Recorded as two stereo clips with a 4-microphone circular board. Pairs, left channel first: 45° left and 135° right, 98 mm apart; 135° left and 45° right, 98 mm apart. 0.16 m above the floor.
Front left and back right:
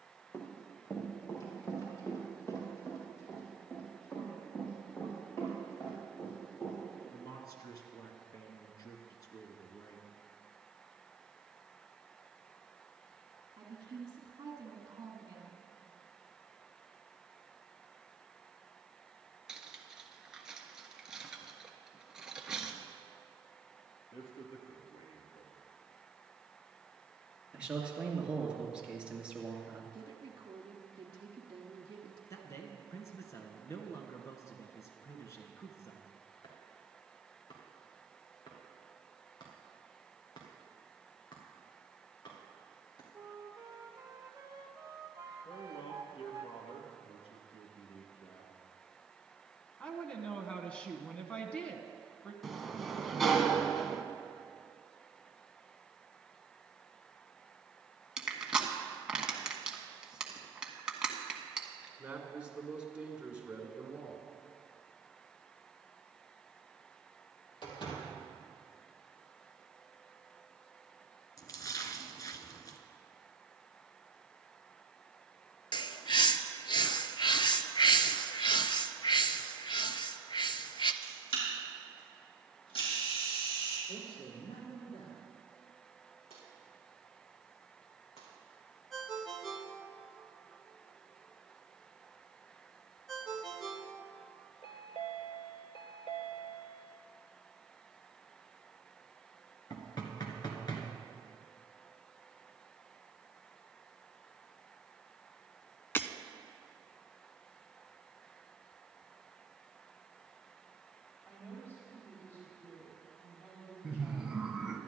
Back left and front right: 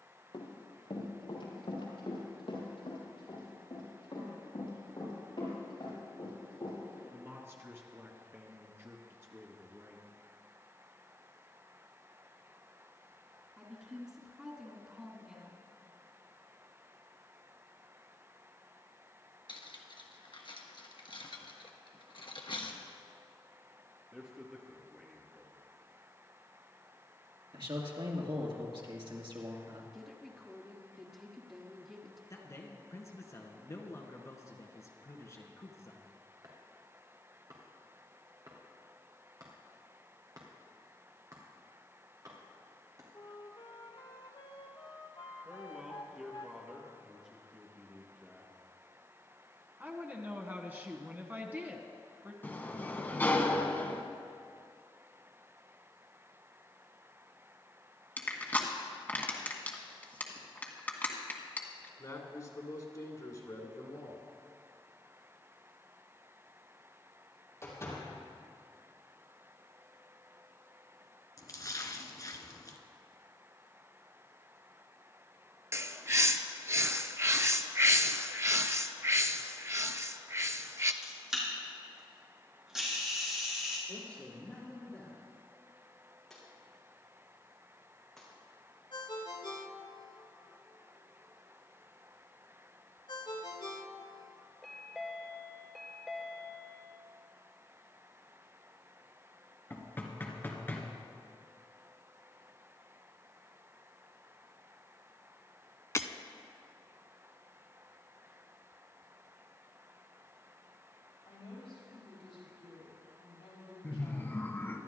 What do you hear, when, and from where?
0.3 s running footsteps: 105° left, 2.5 m; by 7.0 s 100° left, 12.5 m
7.1 s a man speaking: 10° left, 2 m
13.6 s a woman speaking: 120° right, 2 m
19.5 s cutlery clinking: 145° left, 1.3 m
24.1 s a man speaking: 35° left, 3 m
27.5 s a man speaking: 60° right, 2.5 m
29.9 s a woman speaking: 125° right, 1.2 m
32.3 s a man speaking: 90° left, 1.8 m
36.4 s chopping: 10° left, 3.5 m
43.1 s a flute: 165° left, 1.2 m
45.5 s a man speaking: 35° left, 3 m
49.8 s a woman speaking: 15° right, 1.2 m
52.4 s a sliding door: 135° left, 1.1 m
58.2 s crushing: 160° left, 1.4 m
62.0 s a man speaking: 155° left, 2 m
67.6 s a door slam: 75° left, 3.5 m
71.4 s a splash: 90° left, 1.0 m
75.7 s a bird: 15° left, 0.6 m
81.0 s a camera shutter: 40° left, 4.5 m
83.9 s a man speaking: 55° left, 5.5 m
86.3 s a drawer: 50° left, 4 m
88.9 s a ringtone: 135° left, 1.4 m
94.6 s a chime: 45° left, 1.0 m
99.7 s knocking: 70° left, 1.7 m
106.0 s breaking glass: 100° left, 0.5 m
111.2 s a woman speaking: 115° left, 6 m
113.8 s laughter: 150° left, 1.2 m